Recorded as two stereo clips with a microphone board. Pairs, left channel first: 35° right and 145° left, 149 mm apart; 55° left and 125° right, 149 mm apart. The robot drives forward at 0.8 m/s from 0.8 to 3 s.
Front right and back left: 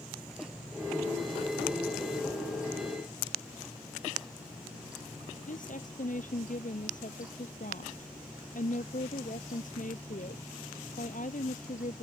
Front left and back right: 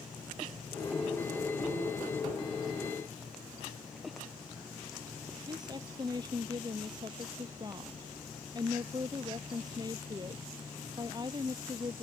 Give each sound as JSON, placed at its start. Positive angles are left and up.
{"t": 5.5, "sound": "a woman speaking", "azimuth_deg": -60}